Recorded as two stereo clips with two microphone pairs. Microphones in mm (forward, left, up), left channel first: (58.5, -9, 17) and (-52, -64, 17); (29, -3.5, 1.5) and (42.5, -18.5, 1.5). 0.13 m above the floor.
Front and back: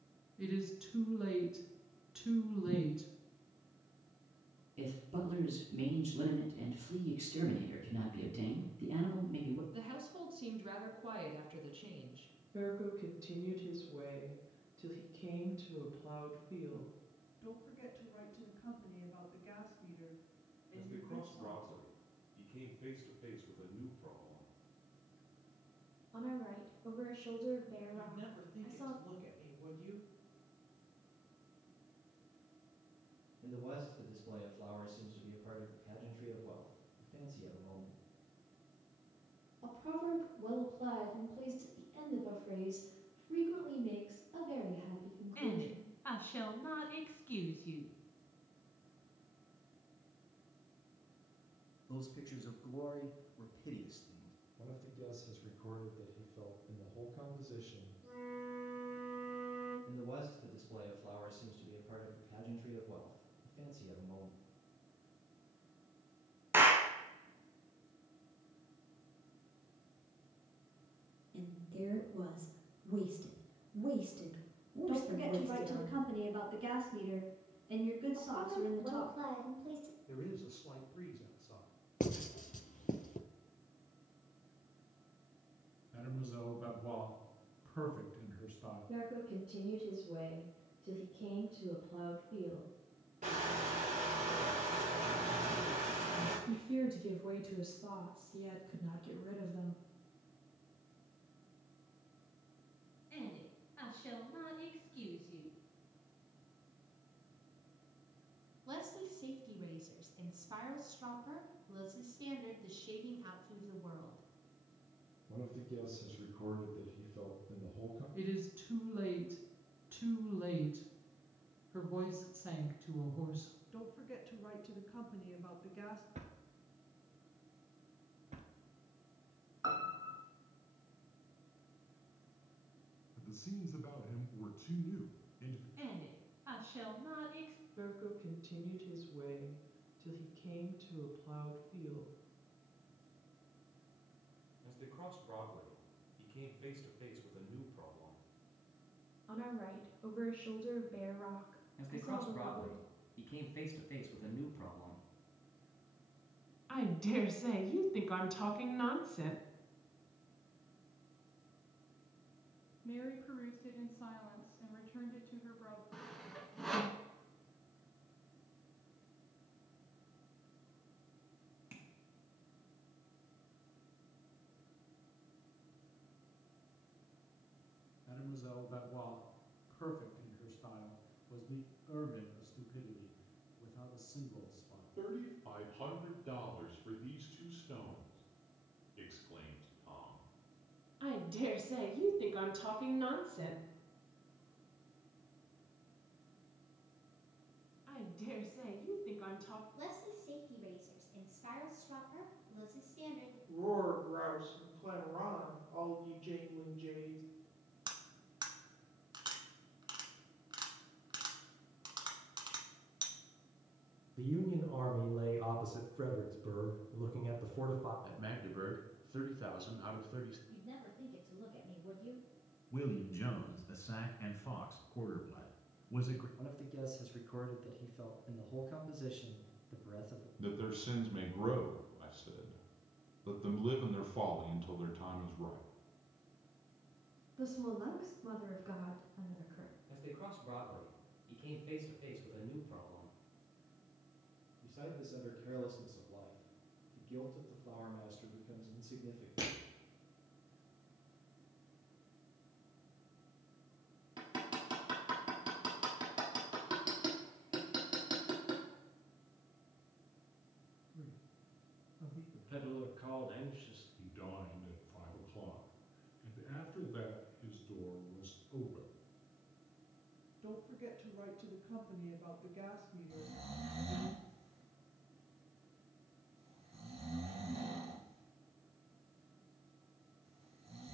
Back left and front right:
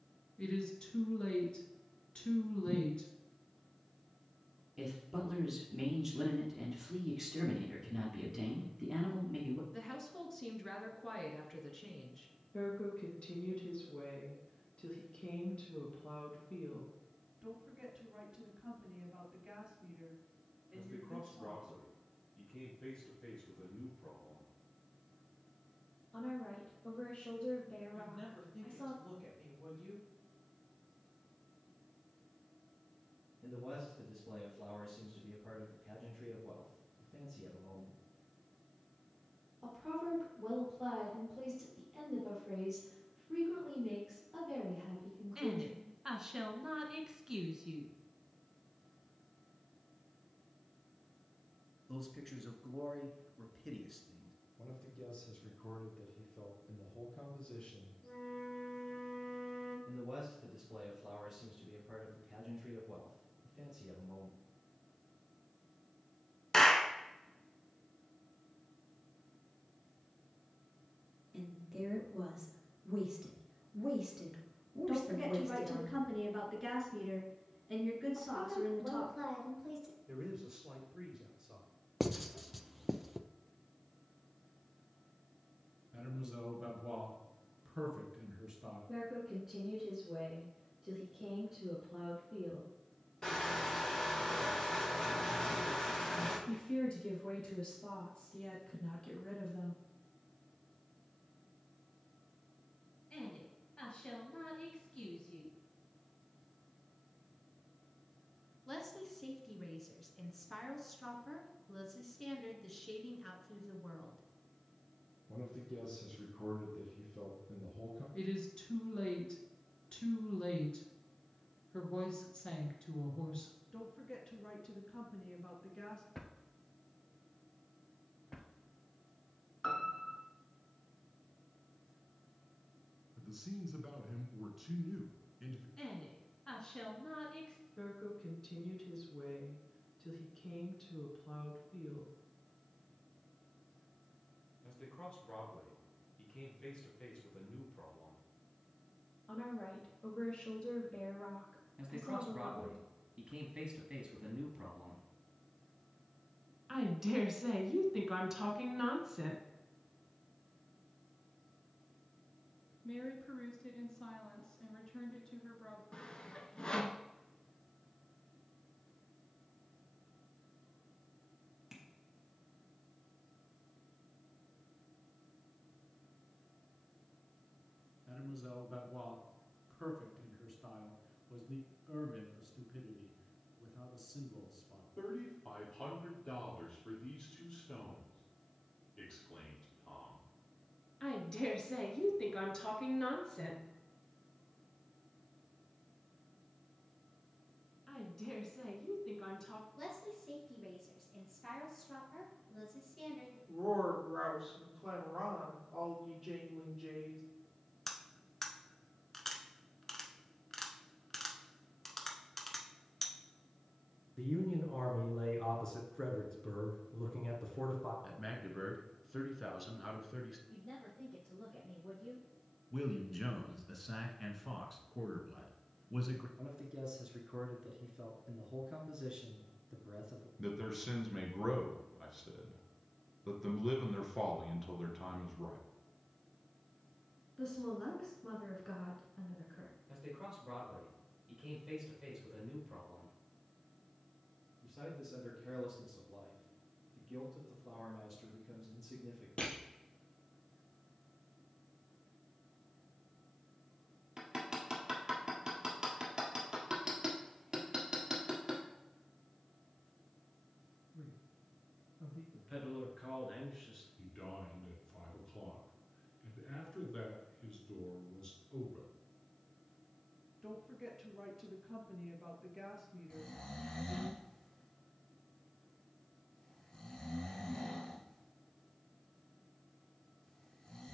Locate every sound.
0.4 s a woman speaking: 120° left, 1.8 m
2.7 s a thud: 60° left, 0.8 m
4.8 s a man speaking: 125° right, 2.5 m
9.7 s a woman speaking: 160° right, 1.4 m
12.5 s a woman speaking: 145° left, 2.5 m
17.4 s a woman speaking: 25° right, 2 m
20.7 s a man speaking: 170° right, 3.5 m
26.1 s a woman speaking: 155° left, 3 m
27.9 s a woman speaking: 145° right, 3.5 m
33.4 s a man speaking: 145° right, 3 m
39.6 s a woman speaking: 130° right, 3.5 m
45.4 s a woman speaking: 35° right, 1.1 m
51.9 s a man speaking: 55° left, 1.2 m
54.6 s a man speaking: 150° left, 2 m
58.0 s a flute: 135° left, 1.6 m
59.9 s a man speaking: 130° right, 3.5 m
66.5 s a clap: 160° left, 0.9 m
71.3 s a woman speaking: 120° right, 2 m
74.9 s a woman speaking: 140° right, 2 m
78.2 s a woman speaking: 125° right, 2.5 m
80.1 s a man speaking: 15° right, 2 m
82.0 s writing: 35° left, 0.5 m
85.9 s a man speaking: 80° right, 2 m
88.9 s a woman speaking: 115° right, 3.5 m
93.2 s crushing: 170° right, 3.5 m
96.5 s a woman speaking: 170° left, 2 m
103.1 s a woman speaking: 100° left, 2.5 m
108.7 s a woman speaking: 150° right, 1.3 m
115.3 s a man speaking: 150° right, 2.0 m
118.1 s a woman speaking: 140° left, 1.7 m
123.7 s a woman speaking: 110° left, 1.7 m
126.2 s a drawer: 150° right, 0.8 m
129.6 s a piano: 175° left, 1.1 m
133.2 s a man speaking: 5° left, 1.1 m
135.8 s a woman speaking: 160° left, 1.2 m
137.8 s a woman speaking: 175° left, 1.7 m
144.6 s a man speaking: 165° left, 2.5 m
149.3 s a woman speaking: 130° left, 2.5 m
151.8 s a man speaking: 35° right, 1.8 m
156.7 s a woman speaking: 55° right, 1.2 m
162.8 s a woman speaking: 90° left, 1.5 m
165.9 s sawing: 115° left, 0.7 m
171.7 s tapping: 95° right, 1.8 m
178.1 s a man speaking: 45° left, 1.5 m
185.0 s a man speaking: straight behind, 4 m
191.0 s a woman speaking: straight behind, 1.7 m
197.9 s a woman speaking: 95° left, 1.3 m
199.8 s a woman speaking: 150° right, 2.5 m
203.5 s a woman speaking: 130° right, 3.5 m
207.9 s cutlery clinking: 150° right, 0.8 m
214.2 s a man speaking: 170° left, 1.9 m
218.0 s a man speaking: 135° right, 1.3 m
220.5 s a woman speaking: 165° right, 4 m
222.7 s a man speaking: 35° left, 1.1 m
226.4 s a man speaking: 70° right, 1.5 m
230.4 s a man speaking: 140° right, 1.5 m
237.4 s a woman speaking: straight behind, 1.6 m
239.9 s a man speaking: 125° right, 3.5 m
244.6 s a man speaking: 150° right, 4 m
249.4 s crushing: 150° left, 1.6 m
254.2 s hammering: 105° right, 1.7 m
260.9 s a man speaking: 165° right, 1.8 m
262.3 s a man speaking: 165° right, 2 m
264.0 s a man speaking: 95° left, 2.0 m
270.4 s a woman speaking: 135° right, 2 m
273.1 s snoring: straight behind, 1.2 m